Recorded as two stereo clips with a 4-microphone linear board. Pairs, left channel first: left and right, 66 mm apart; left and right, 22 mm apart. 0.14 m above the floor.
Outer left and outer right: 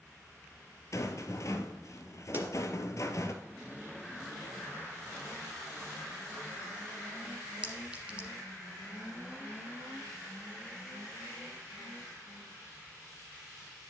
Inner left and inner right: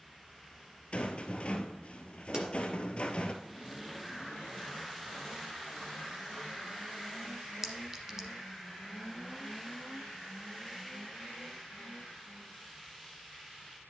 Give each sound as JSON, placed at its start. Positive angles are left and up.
{"t": 0.9, "sound": "a rattle", "side_deg": 50, "distance_m": 1.1}
{"t": 2.3, "sound": "a pop", "side_deg": -25, "distance_m": 2.5}
{"t": 7.6, "sound": "a clink", "side_deg": -20, "distance_m": 1.0}